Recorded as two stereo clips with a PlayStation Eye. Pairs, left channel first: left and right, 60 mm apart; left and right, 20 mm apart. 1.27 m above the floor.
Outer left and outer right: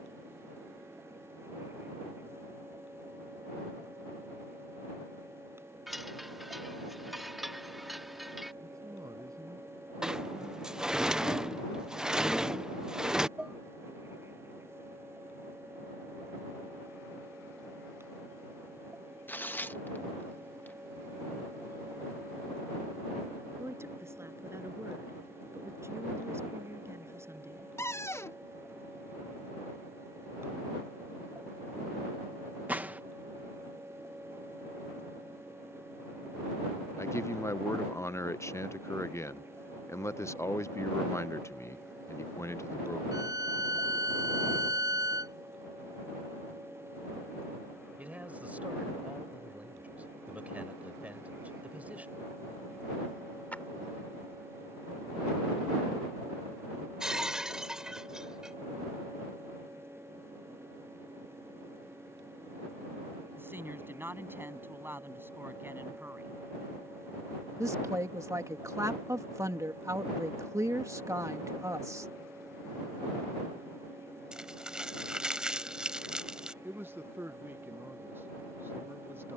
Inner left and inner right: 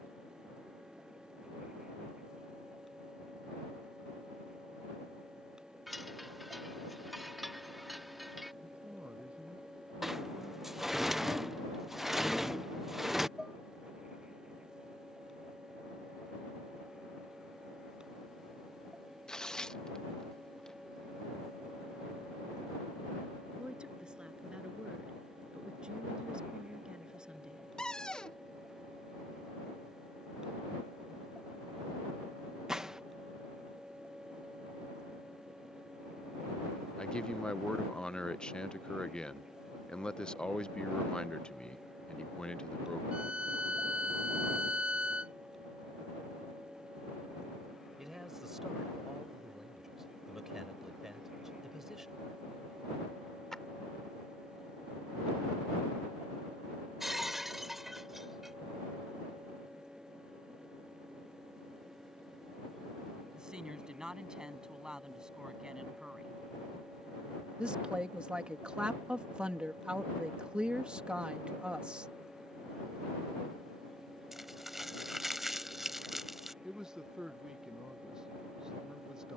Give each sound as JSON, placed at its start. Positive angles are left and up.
{"t": 5.9, "sound": "a chime", "side_deg": -5}
{"t": 8.6, "sound": "a man speaking", "side_deg": -70}
{"t": 10.0, "sound": "a sliding door", "side_deg": -10}
{"t": 13.4, "sound": "dishes clattering", "side_deg": -15}
{"t": 19.3, "sound": "tearing paper", "side_deg": 35}
{"t": 23.6, "sound": "a woman speaking", "side_deg": -45}
{"t": 27.8, "sound": "a cupboard door", "side_deg": 45}
{"t": 32.7, "sound": "a gunshot", "side_deg": -25}
{"t": 37.0, "sound": "a man speaking", "side_deg": 50}
{"t": 43.1, "sound": "a violin", "side_deg": -80}
{"t": 48.0, "sound": "a man speaking", "side_deg": -25}
{"t": 53.5, "sound": "a clap", "side_deg": 25}
{"t": 57.0, "sound": "breaking glass", "side_deg": -10}
{"t": 63.4, "sound": "a woman speaking", "side_deg": -40}
{"t": 67.6, "sound": "a woman speaking", "side_deg": -60}
{"t": 74.3, "sound": "crumpling", "side_deg": -15}
{"t": 76.6, "sound": "a man speaking", "side_deg": -40}